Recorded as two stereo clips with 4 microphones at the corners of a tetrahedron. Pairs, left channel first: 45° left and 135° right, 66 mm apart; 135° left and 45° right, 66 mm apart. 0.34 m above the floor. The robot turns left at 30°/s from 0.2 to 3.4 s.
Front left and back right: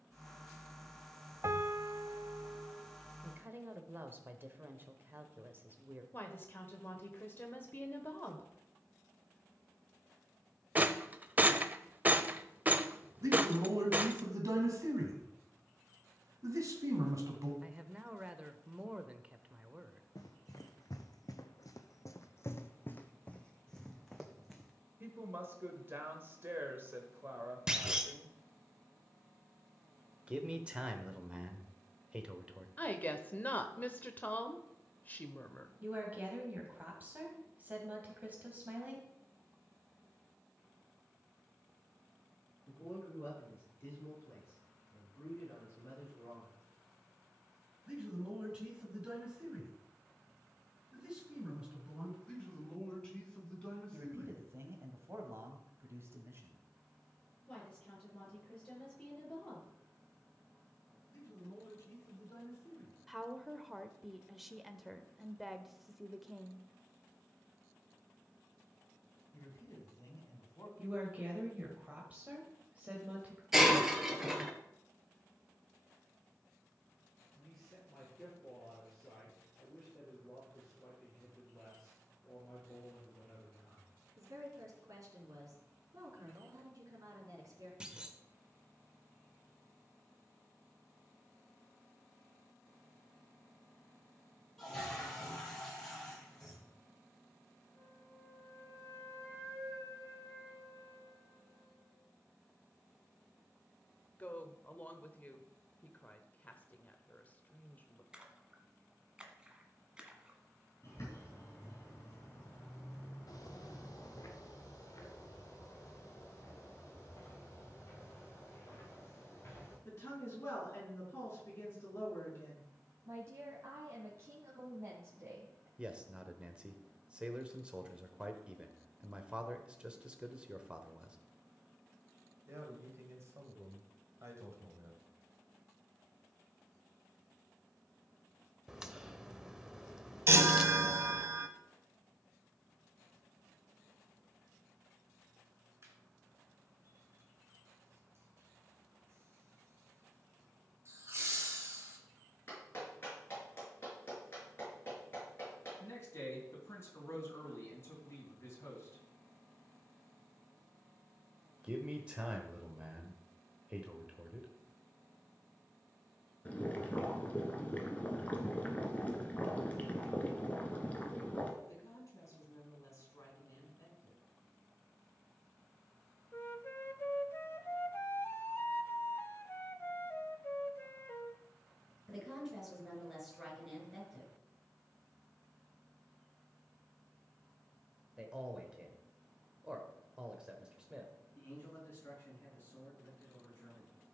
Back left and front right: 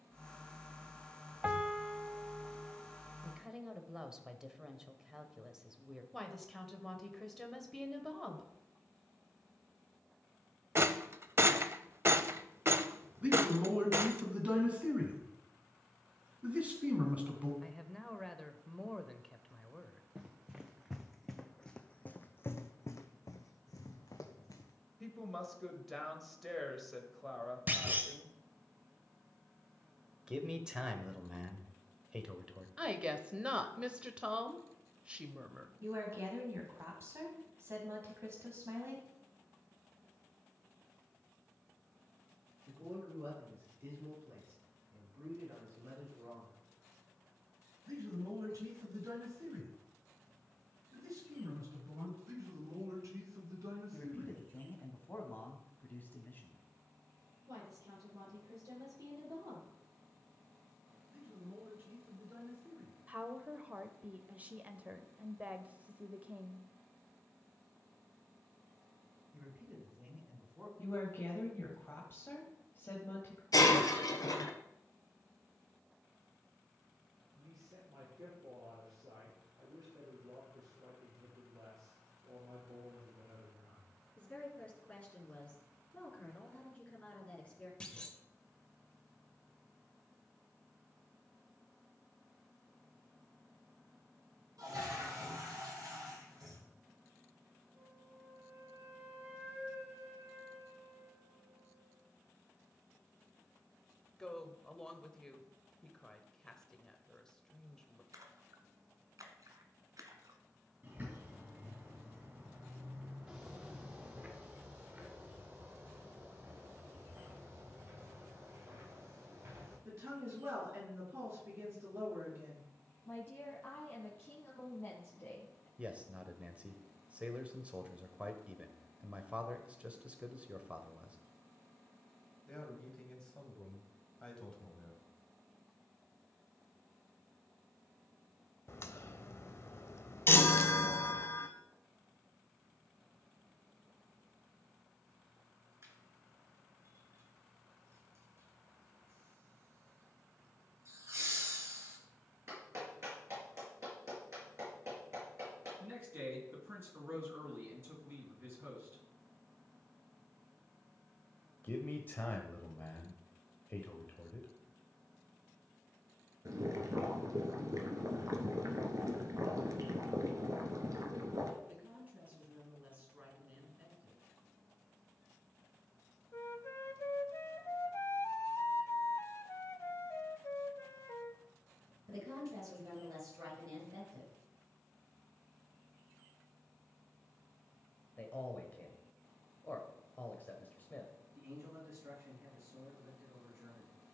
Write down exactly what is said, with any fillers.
And cutting out a blouse by differential calculus is weird. Why, this Count of Monte Cristo must be a nabob. These little are teeth of the Dinotherium. This femur must have bolted. I have now rather more than kept my word. People must go downstairs, said Clara, passing. Give me time, little man, Ato retorted. I guess not, Mister Tom, she murmured. You are gathering your crops, sir? Said Monte Cristo, smiling. The boy grew up in this dismal place and brooded on his mother's wrongs. These are the molar teeth of the Dinotherium. This femur must have belonged. These are the molar teeth of the Dinotherium. He repeated the thing, and before long, produced emission. Why, this Count of Monte Cristo must be a nabob. These are the molar teeth of the Dinotherium. How her heart beat as she entered and begged to see the king. He repeated the thing, and before... You are gathering your crops, sir? Said Monte Cristo. He set my gift ball out of sight. I wish that his rock was slightly hinted less, or my bowling would have another time. His very first question was, "Well, Colonel, how did you come out of that experience?" Go along with you, he cried, casting at her a strange look. The tongue is well, and the pulse begins to lower again. My dear, I am a king among men today. Yes, nodded Nancy. Sailors and soldiers are quite even, and my father is just as good as your father was. They are eating in some room. I don't know where. The next day, the prince arose early and took leave of his host. Give me time, little man, Ato retorted. The contrast was nonetheless striking and effective. The contrast was nonetheless striking and effective. They all went in. Or all except Mister Smith. The angel of destruction had the sword lifted over Germany.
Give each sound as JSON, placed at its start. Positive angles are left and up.
{"t": 1.4, "sound": "a piano", "azimuth_deg": -110, "distance_m": 0.7}
{"t": 3.2, "sound": "a woman speaking", "azimuth_deg": -115, "distance_m": 1.1}
{"t": 6.1, "sound": "a woman speaking", "azimuth_deg": 45, "distance_m": 1.5}
{"t": 10.8, "sound": "a rattle", "azimuth_deg": -80, "distance_m": 0.6}
{"t": 13.2, "sound": "a man speaking", "azimuth_deg": -110, "distance_m": 2.5}
{"t": 17.6, "sound": "a man speaking", "azimuth_deg": -150, "distance_m": 0.8}
{"t": 20.1, "sound": "running footsteps", "azimuth_deg": 25, "distance_m": 1.4}
{"t": 25.0, "sound": "a woman speaking", "azimuth_deg": -135, "distance_m": 1.6}
{"t": 27.7, "sound": "a clunk", "azimuth_deg": -65, "distance_m": 0.9}
{"t": 30.3, "sound": "a man speaking", "azimuth_deg": -100, "distance_m": 1.2}
{"t": 32.8, "sound": "a woman speaking", "azimuth_deg": 10, "distance_m": 1.0}
{"t": 35.8, "sound": "a woman speaking", "azimuth_deg": -80, "distance_m": 2.5}
{"t": 42.7, "sound": "a man speaking", "azimuth_deg": -5, "distance_m": 7.0}
{"t": 47.9, "sound": "a man speaking", "azimuth_deg": -60, "distance_m": 5.0}
{"t": 52.2, "sound": "a man speaking", "azimuth_deg": -30, "distance_m": 4.0}
{"t": 53.9, "sound": "a man speaking", "azimuth_deg": -175, "distance_m": 1.9}
{"t": 57.5, "sound": "a woman speaking", "azimuth_deg": -25, "distance_m": 7.0}
{"t": 61.1, "sound": "a man speaking", "azimuth_deg": 5, "distance_m": 4.0}
{"t": 63.1, "sound": "a woman speaking", "azimuth_deg": -50, "distance_m": 0.9}
{"t": 69.3, "sound": "a man speaking", "azimuth_deg": 20, "distance_m": 3.0}
{"t": 70.8, "sound": "a woman speaking", "azimuth_deg": 170, "distance_m": 1.7}
{"t": 73.5, "sound": "breaking glass", "azimuth_deg": 140, "distance_m": 1.5}
{"t": 77.3, "sound": "a man speaking", "azimuth_deg": -40, "distance_m": 6.0}
{"t": 84.2, "sound": "a woman speaking", "azimuth_deg": -160, "distance_m": 4.0}
{"t": 87.8, "sound": "a clunk", "azimuth_deg": 180, "distance_m": 1.0}
{"t": 94.6, "sound": "a toilet flushing", "azimuth_deg": -35, "distance_m": 6.5}
{"t": 97.8, "sound": "a flute", "azimuth_deg": 10, "distance_m": 3.5}
{"t": 104.2, "sound": "a woman speaking", "azimuth_deg": 65, "distance_m": 1.2}
{"t": 108.1, "sound": "a splash", "azimuth_deg": -60, "distance_m": 1.5}
{"t": 110.8, "sound": "a bird", "azimuth_deg": 5, "distance_m": 5.5}
{"t": 113.3, "sound": "footsteps", "azimuth_deg": 25, "distance_m": 2.5}
{"t": 119.8, "sound": "a woman speaking", "azimuth_deg": -5, "distance_m": 5.5}
{"t": 123.0, "sound": "a woman speaking", "azimuth_deg": -170, "distance_m": 2.5}
{"t": 125.8, "sound": "a man speaking", "azimuth_deg": -85, "distance_m": 1.1}
{"t": 132.5, "sound": "a man speaking", "azimuth_deg": -155, "distance_m": 2.0}
{"t": 138.7, "sound": "a crack", "azimuth_deg": 150, "distance_m": 0.8}
{"t": 140.3, "sound": "a chime", "azimuth_deg": 180, "distance_m": 0.9}
{"t": 145.8, "sound": "laughter", "azimuth_deg": -90, "distance_m": 3.5}
{"t": 152.5, "sound": "a clap", "azimuth_deg": -10, "distance_m": 5.5}
{"t": 155.8, "sound": "a man speaking", "azimuth_deg": 0, "distance_m": 3.5}
{"t": 161.6, "sound": "a man speaking", "azimuth_deg": 165, "distance_m": 1.0}
{"t": 166.4, "sound": "boiling", "azimuth_deg": -20, "distance_m": 1.6}
{"t": 171.6, "sound": "a woman speaking", "azimuth_deg": 10, "distance_m": 4.5}
{"t": 176.3, "sound": "a flute", "azimuth_deg": 95, "distance_m": 0.7}
{"t": 182.1, "sound": "a woman speaking", "azimuth_deg": -50, "distance_m": 6.0}
{"t": 188.2, "sound": "a man speaking", "azimuth_deg": 165, "distance_m": 1.4}
{"t": 191.3, "sound": "a man speaking", "azimuth_deg": -10, "distance_m": 5.5}